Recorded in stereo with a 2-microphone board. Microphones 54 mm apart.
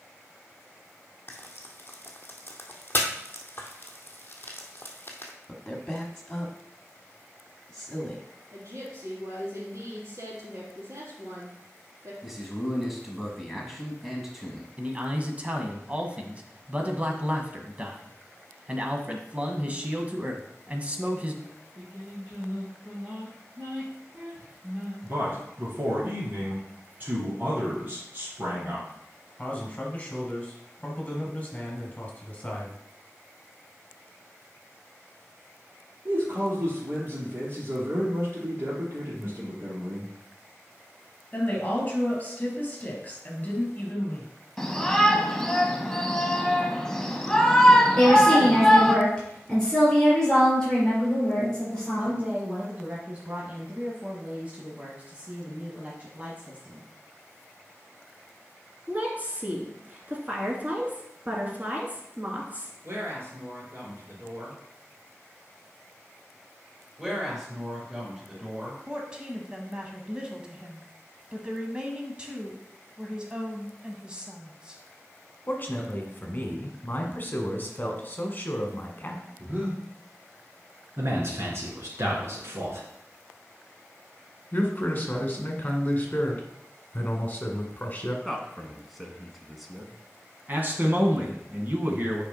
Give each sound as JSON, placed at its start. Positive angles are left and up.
{"t": 1.3, "sound": "frying", "side_deg": 40, "distance_m": 1.3}
{"t": 5.5, "sound": "a woman speaking", "side_deg": 10, "distance_m": 1.1}
{"t": 8.5, "sound": "a woman speaking", "side_deg": -70, "distance_m": 4.0}
{"t": 12.2, "sound": "a man speaking", "side_deg": -5, "distance_m": 1.5}
{"t": 14.8, "sound": "a man speaking", "side_deg": -25, "distance_m": 1.2}
{"t": 21.4, "sound": "singing", "side_deg": -25, "distance_m": 4.5}
{"t": 25.0, "sound": "a man speaking", "side_deg": -35, "distance_m": 3.0}
{"t": 29.4, "sound": "a man speaking", "side_deg": 25, "distance_m": 1.4}
{"t": 36.0, "sound": "a man speaking", "side_deg": -55, "distance_m": 3.0}
{"t": 41.3, "sound": "a woman speaking", "side_deg": 30, "distance_m": 3.0}
{"t": 44.6, "sound": "a shout", "side_deg": 10, "distance_m": 1.0}
{"t": 48.0, "sound": "a woman speaking", "side_deg": 10, "distance_m": 4.5}
{"t": 52.0, "sound": "a woman speaking", "side_deg": -30, "distance_m": 1.5}
{"t": 58.9, "sound": "a woman speaking", "side_deg": -30, "distance_m": 2.0}
{"t": 62.8, "sound": "a woman speaking", "side_deg": -50, "distance_m": 3.5}
{"t": 67.0, "sound": "a woman speaking", "side_deg": -10, "distance_m": 2.5}
{"t": 68.9, "sound": "a woman speaking", "side_deg": -20, "distance_m": 1.2}
{"t": 75.5, "sound": "a man speaking", "side_deg": 35, "distance_m": 1.4}
{"t": 79.4, "sound": "breathing", "side_deg": -35, "distance_m": 4.0}
{"t": 81.0, "sound": "a man speaking", "side_deg": -55, "distance_m": 3.0}
{"t": 84.5, "sound": "a man speaking", "side_deg": 30, "distance_m": 1.6}
{"t": 88.2, "sound": "a man speaking", "side_deg": 0, "distance_m": 1.3}
{"t": 90.5, "sound": "a man speaking", "side_deg": -40, "distance_m": 1.7}